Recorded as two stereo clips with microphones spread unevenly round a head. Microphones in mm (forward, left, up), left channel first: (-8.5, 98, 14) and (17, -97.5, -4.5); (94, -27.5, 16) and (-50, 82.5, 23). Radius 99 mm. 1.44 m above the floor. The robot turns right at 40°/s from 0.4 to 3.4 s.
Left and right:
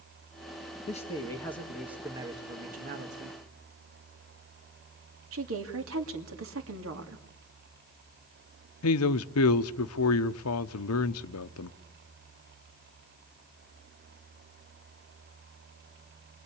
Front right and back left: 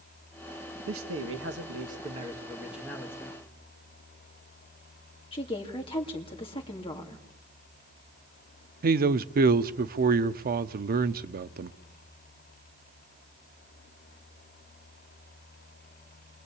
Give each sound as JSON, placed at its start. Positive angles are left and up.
{"t": 0.9, "sound": "a man speaking", "azimuth_deg": 155, "distance_m": 1.9}
{"t": 5.3, "sound": "a woman speaking", "azimuth_deg": -100, "distance_m": 2.5}
{"t": 8.8, "sound": "a man speaking", "azimuth_deg": 105, "distance_m": 0.9}